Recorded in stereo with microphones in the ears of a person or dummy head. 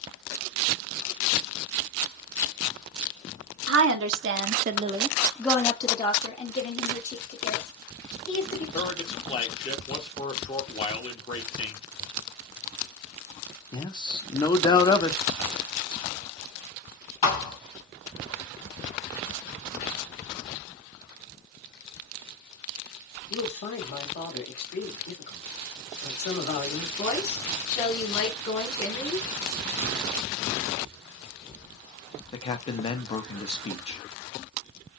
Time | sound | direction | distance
3.7 | a woman speaking | 80° right | 1.0 m
8.7 | a man speaking | 35° left (ahead or behind) | 1.0 m
13.7 | a man speaking | 25° left (ahead or behind) | 0.7 m
17.2 | a thud | 35° left (ahead or behind) | 2.5 m
23.3 | a man speaking | 65° left (ahead or behind) | 1.7 m
27.0 | a woman speaking | 40° left (ahead or behind) | 1.9 m
32.3 | a man speaking | 35° left (ahead or behind) | 0.6 m